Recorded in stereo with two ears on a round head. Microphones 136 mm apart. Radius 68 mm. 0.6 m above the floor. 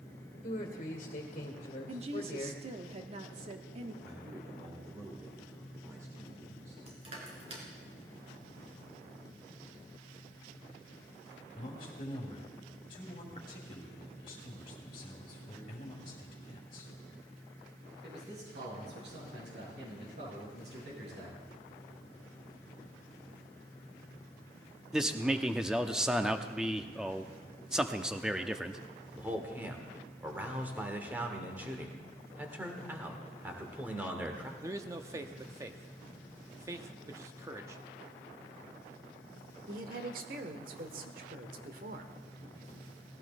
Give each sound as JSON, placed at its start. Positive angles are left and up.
{"t": 0.4, "sound": "a man speaking", "side_deg": 45, "distance_m": 2.5}
{"t": 1.9, "sound": "a woman speaking", "side_deg": -40, "distance_m": 1.2}
{"t": 4.0, "sound": "a man speaking", "side_deg": -20, "distance_m": 2.5}
{"t": 6.9, "sound": "crushing", "side_deg": -40, "distance_m": 5.0}
{"t": 11.6, "sound": "a man speaking", "side_deg": 35, "distance_m": 2.5}
{"t": 18.0, "sound": "a man speaking", "side_deg": -80, "distance_m": 8.0}
{"t": 24.9, "sound": "a man speaking", "side_deg": -5, "distance_m": 0.8}
{"t": 29.1, "sound": "a man speaking", "side_deg": -10, "distance_m": 2.0}
{"t": 34.6, "sound": "a man speaking", "side_deg": -20, "distance_m": 0.8}
{"t": 39.7, "sound": "a woman speaking", "side_deg": -60, "distance_m": 1.4}